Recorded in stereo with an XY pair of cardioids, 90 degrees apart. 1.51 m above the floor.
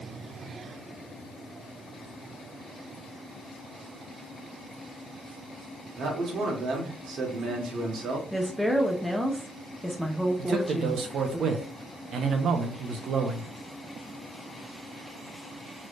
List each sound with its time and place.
6.0 s a man speaking: 70° right, 1.5 m
8.3 s a woman speaking: 10° right, 1.2 m
10.4 s a man speaking: 65° right, 0.9 m